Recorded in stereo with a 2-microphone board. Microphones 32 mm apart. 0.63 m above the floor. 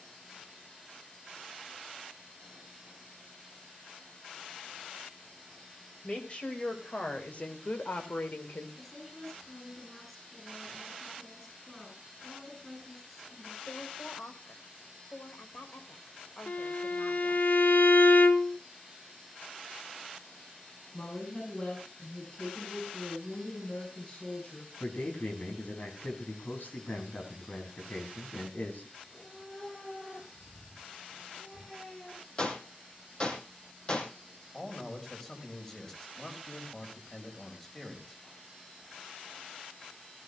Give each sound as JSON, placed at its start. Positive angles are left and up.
{"t": 6.0, "sound": "a woman speaking", "side_deg": 35, "distance_m": 3.0}
{"t": 8.8, "sound": "a woman speaking", "side_deg": 10, "distance_m": 9.5}
{"t": 13.7, "sound": "a woman speaking", "side_deg": 70, "distance_m": 3.0}
{"t": 16.5, "sound": "a violin", "side_deg": 60, "distance_m": 1.0}
{"t": 20.9, "sound": "a woman speaking", "side_deg": 40, "distance_m": 7.5}
{"t": 24.8, "sound": "a man speaking", "side_deg": 65, "distance_m": 4.5}
{"t": 29.0, "sound": "a cat meowing", "side_deg": 20, "distance_m": 9.0}
{"t": 32.4, "sound": "a gunshot", "side_deg": 35, "distance_m": 3.5}
{"t": 34.5, "sound": "a man speaking", "side_deg": 15, "distance_m": 4.0}